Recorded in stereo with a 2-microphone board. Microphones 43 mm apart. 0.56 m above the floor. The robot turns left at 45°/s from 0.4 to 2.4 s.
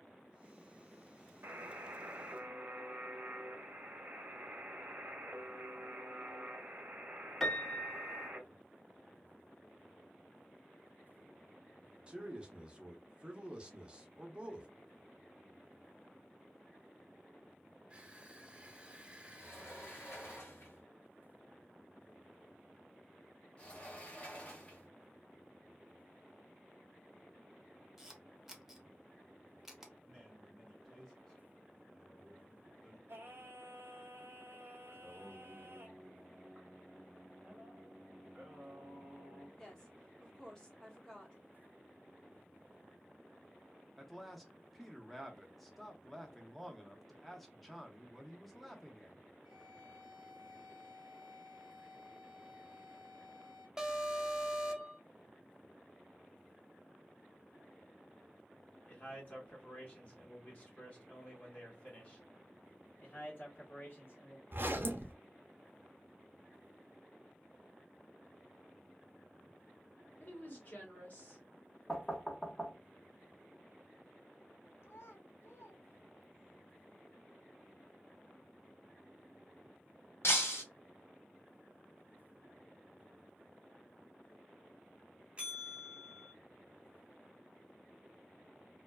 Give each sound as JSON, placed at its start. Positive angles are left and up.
{"t": 1.4, "sound": "a buzzer", "azimuth_deg": -90, "distance_m": 0.6}
{"t": 7.4, "sound": "a piano", "side_deg": 10, "distance_m": 0.6}
{"t": 12.1, "sound": "a man speaking", "side_deg": -20, "distance_m": 0.7}
{"t": 17.9, "sound": "crushing", "side_deg": -25, "distance_m": 0.5}
{"t": 19.4, "sound": "a sliding door", "side_deg": 75, "distance_m": 1.0}
{"t": 23.6, "sound": "a sliding door", "side_deg": 25, "distance_m": 0.9}
{"t": 28.0, "sound": "a camera shutter", "side_deg": -5, "distance_m": 0.6}
{"t": 30.0, "sound": "a man speaking", "side_deg": 5, "distance_m": 1.4}
{"t": 33.1, "sound": "singing", "side_deg": -65, "distance_m": 0.6}
{"t": 34.9, "sound": "singing", "side_deg": -25, "distance_m": 1.1}
{"t": 39.6, "sound": "a woman speaking", "side_deg": 15, "distance_m": 1.1}
{"t": 44.0, "sound": "a man speaking", "side_deg": 0, "distance_m": 0.6}
{"t": 49.4, "sound": "a violin", "side_deg": -5, "distance_m": 1.3}
{"t": 53.8, "sound": "an alarm", "side_deg": -15, "distance_m": 0.5}
{"t": 58.9, "sound": "a man speaking", "side_deg": 35, "distance_m": 1.4}
{"t": 63.0, "sound": "a man speaking", "side_deg": 50, "distance_m": 1.0}
{"t": 64.5, "sound": "a zipper", "side_deg": -55, "distance_m": 0.6}
{"t": 70.2, "sound": "a woman speaking", "side_deg": 40, "distance_m": 1.2}
{"t": 71.9, "sound": "knocking", "side_deg": 5, "distance_m": 0.5}
{"t": 74.8, "sound": "a child speaking", "side_deg": 65, "distance_m": 0.7}
{"t": 80.2, "sound": "breaking glass", "side_deg": 65, "distance_m": 0.9}
{"t": 85.4, "sound": "a bell", "side_deg": -25, "distance_m": 0.7}